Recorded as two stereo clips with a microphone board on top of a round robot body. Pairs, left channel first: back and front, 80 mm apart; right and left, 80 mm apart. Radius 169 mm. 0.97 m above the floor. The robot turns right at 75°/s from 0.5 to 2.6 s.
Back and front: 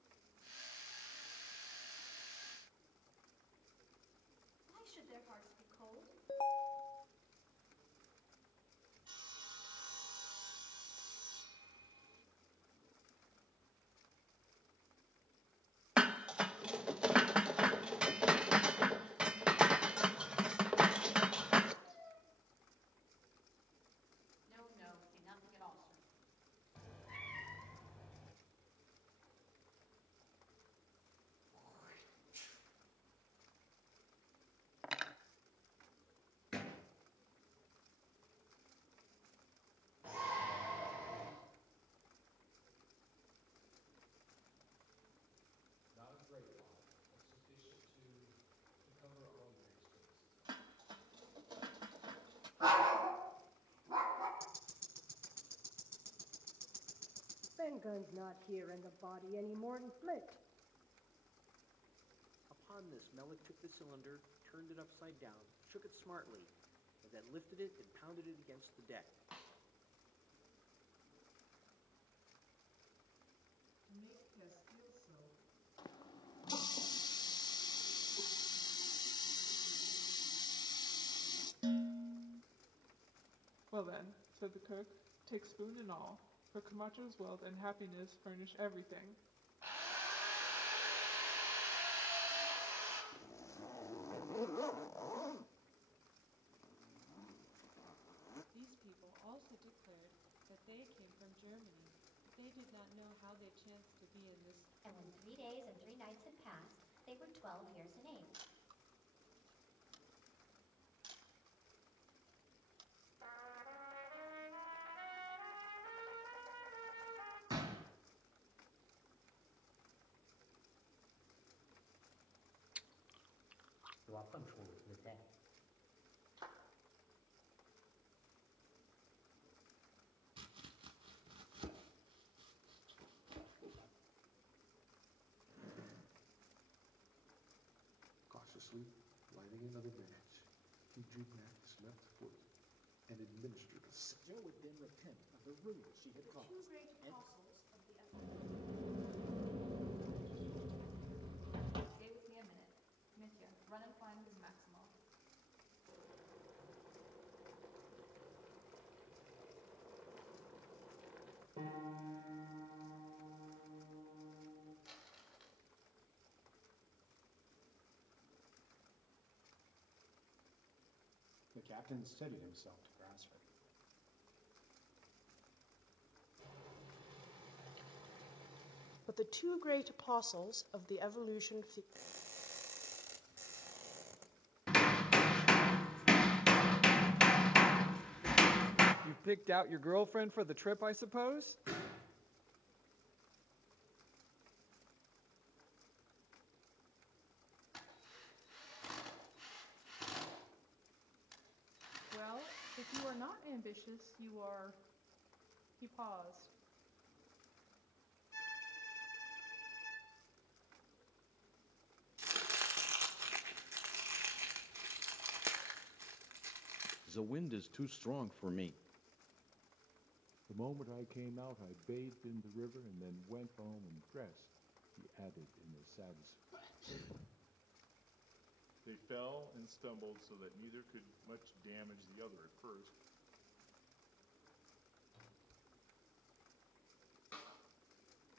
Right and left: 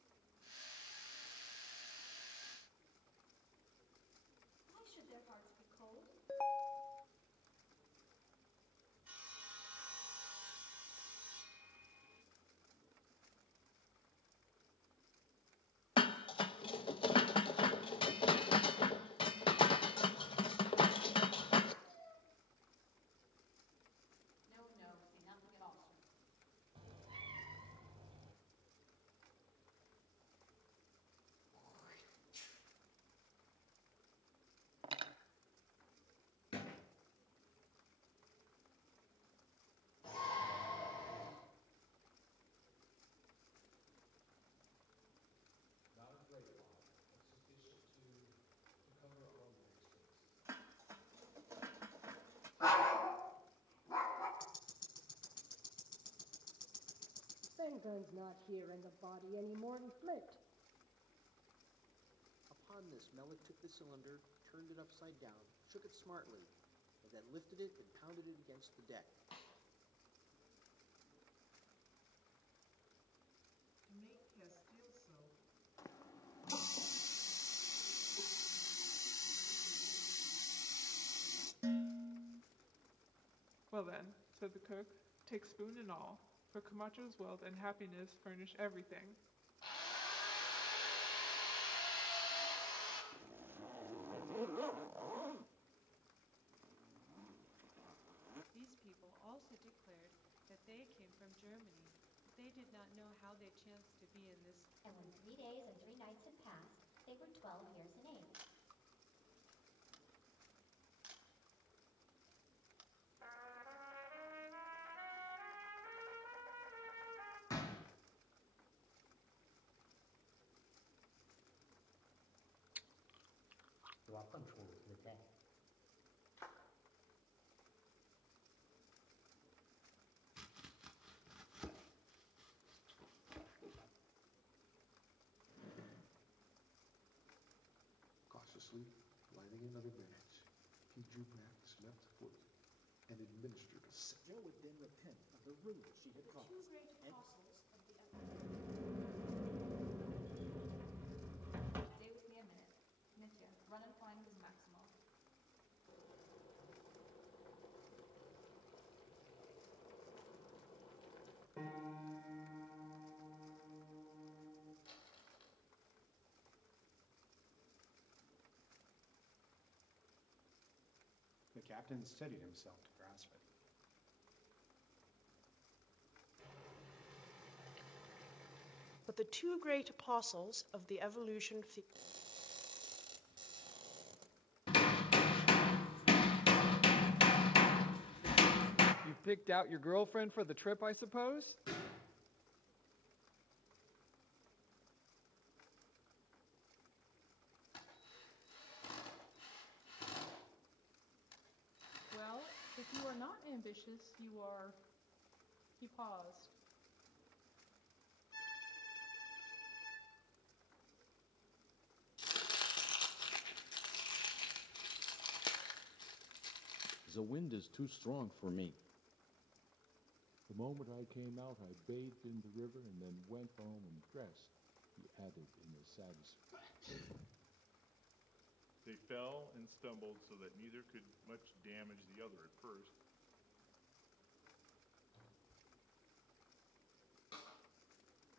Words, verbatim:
Why should their hearts be cold? Bengun's not here in the body anymore in Flit. Upon this, Melek took the cylinder, turned it upside down, shook it smartly, and then lifted it and pounded it against the deck. Make Castile so. Well then, said the cook, take spoon and all, for Camacho's wealth and happiness furnish everything. These people also declared that they came from Germany, but they did not know how they chanced to be in this. And when three days and three nights had passed, they were twelve years in age. Welcome to the deck. Cautiously lighting another match, he drew back his left foot and administered a sip. Joe would then repent of the ruin she had caused. The two great apostles of the Stay with me a minute. Mitya, run and find his Maximo. The captain steadied himself to grasp it. But the two great apostles of the evolution theory. You picked out your girlfriend for the trip, I suppose? Well, if you are not ambitious, you are... He paused. The wind is too strong for me. The moment I came out, I bathed in the river and then went home and dressed, he added in a satisfied. They fell and stumbled so that neither could much damage the other at first.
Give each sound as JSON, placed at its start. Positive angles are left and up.
{"t": 4.7, "sound": "a woman speaking", "azimuth_deg": -85, "distance_m": 8.0}
{"t": 6.3, "sound": "a ringtone", "azimuth_deg": -165, "distance_m": 0.6}
{"t": 9.1, "sound": "sawing", "azimuth_deg": 15, "distance_m": 2.0}
{"t": 16.0, "sound": "dishes clattering", "azimuth_deg": -80, "distance_m": 0.7}
{"t": 21.8, "sound": "a cat meowing", "azimuth_deg": -85, "distance_m": 5.0}
{"t": 24.5, "sound": "a woman speaking", "azimuth_deg": -95, "distance_m": 8.0}
{"t": 26.8, "sound": "a cat meowing", "azimuth_deg": 100, "distance_m": 1.2}
{"t": 31.5, "sound": "throat clearing", "azimuth_deg": -60, "distance_m": 7.0}
{"t": 34.8, "sound": "cutlery clinking", "azimuth_deg": 85, "distance_m": 0.7}
{"t": 36.5, "sound": "a thud", "azimuth_deg": -95, "distance_m": 6.5}
{"t": 40.0, "sound": "a shout", "azimuth_deg": -70, "distance_m": 5.5}
{"t": 45.9, "sound": "a man speaking", "azimuth_deg": -75, "distance_m": 6.0}
{"t": 50.5, "sound": "dishes clattering", "azimuth_deg": 30, "distance_m": 1.4}
{"t": 52.6, "sound": "a dog barking", "azimuth_deg": -40, "distance_m": 6.0}
{"t": 54.4, "sound": "ticking", "azimuth_deg": -60, "distance_m": 5.5}
{"t": 57.6, "sound": "a woman speaking", "azimuth_deg": 70, "distance_m": 1.2}
{"t": 62.5, "sound": "a man speaking", "azimuth_deg": 60, "distance_m": 1.6}
{"t": 69.3, "sound": "a snare drum", "azimuth_deg": -75, "distance_m": 2.5}
{"t": 73.9, "sound": "a woman speaking", "azimuth_deg": -10, "distance_m": 10.0}
{"t": 75.8, "sound": "a running tap", "azimuth_deg": -145, "distance_m": 0.5}
{"t": 81.6, "sound": "dishes clattering", "azimuth_deg": 30, "distance_m": 1.6}
{"t": 83.7, "sound": "a woman speaking", "azimuth_deg": 10, "distance_m": 1.6}
{"t": 89.6, "sound": "a drill", "azimuth_deg": -60, "distance_m": 6.5}
{"t": 93.1, "sound": "a zipper", "azimuth_deg": 145, "distance_m": 0.6}
{"t": 98.5, "sound": "a woman speaking", "azimuth_deg": 5, "distance_m": 3.0}
{"t": 104.8, "sound": "a woman speaking", "azimuth_deg": -85, "distance_m": 6.5}
{"t": 108.3, "sound": "a camera shutter", "azimuth_deg": 15, "distance_m": 2.5}
{"t": 113.2, "sound": "a trumpet", "azimuth_deg": 25, "distance_m": 4.0}
{"t": 117.5, "sound": "a gunshot", "azimuth_deg": -40, "distance_m": 1.1}
{"t": 122.8, "sound": "chewing", "azimuth_deg": 50, "distance_m": 0.8}
{"t": 124.1, "sound": "a man speaking", "azimuth_deg": -120, "distance_m": 3.0}
{"t": 126.4, "sound": "a clap", "azimuth_deg": -30, "distance_m": 3.5}
{"t": 130.4, "sound": "chopping", "azimuth_deg": 5, "distance_m": 1.1}
{"t": 135.5, "sound": "a drawer", "azimuth_deg": -55, "distance_m": 3.5}
{"t": 138.3, "sound": "a man speaking", "azimuth_deg": -50, "distance_m": 3.0}
{"t": 144.2, "sound": "a man speaking", "azimuth_deg": 40, "distance_m": 2.5}
{"t": 146.1, "sound": "a woman speaking", "azimuth_deg": -70, "distance_m": 8.0}
{"t": 148.1, "sound": "a sliding door", "azimuth_deg": 25, "distance_m": 0.9}
{"t": 152.0, "sound": "a woman speaking", "azimuth_deg": -65, "distance_m": 7.0}
{"t": 155.9, "sound": "boiling", "azimuth_deg": -75, "distance_m": 2.5}
{"t": 161.6, "sound": "a piano", "azimuth_deg": -10, "distance_m": 8.5}
{"t": 164.8, "sound": "crumpling", "azimuth_deg": -85, "distance_m": 5.0}
{"t": 171.6, "sound": "a man speaking", "azimuth_deg": 5, "distance_m": 1.9}
{"t": 176.4, "sound": "boiling", "azimuth_deg": 10, "distance_m": 5.0}
{"t": 179.1, "sound": "a woman speaking", "azimuth_deg": 180, "distance_m": 0.9}
{"t": 181.9, "sound": "crushing", "azimuth_deg": 65, "distance_m": 1.5}
{"t": 184.7, "sound": "hammering", "azimuth_deg": -100, "distance_m": 1.0}
{"t": 189.0, "sound": "a woman speaking", "azimuth_deg": -35, "distance_m": 0.7}
{"t": 191.7, "sound": "a gunshot", "azimuth_deg": -65, "distance_m": 8.0}
{"t": 197.7, "sound": "a drill", "azimuth_deg": -90, "distance_m": 6.5}
{"t": 202.1, "sound": "a woman speaking", "azimuth_deg": -50, "distance_m": 2.0}
{"t": 208.3, "sound": "a violin", "azimuth_deg": -125, "distance_m": 4.0}
{"t": 212.2, "sound": "chopping", "azimuth_deg": -60, "distance_m": 0.9}
{"t": 217.1, "sound": "a man speaking", "azimuth_deg": -100, "distance_m": 0.6}
{"t": 220.5, "sound": "a man speaking", "azimuth_deg": 60, "distance_m": 0.5}
{"t": 226.5, "sound": "a sneeze", "azimuth_deg": -135, "distance_m": 1.2}
{"t": 228.8, "sound": "a man speaking", "azimuth_deg": 25, "distance_m": 1.8}
{"t": 235.1, "sound": "a cupboard door", "azimuth_deg": -85, "distance_m": 6.5}
{"t": 237.3, "sound": "a snare drum", "azimuth_deg": -105, "distance_m": 6.5}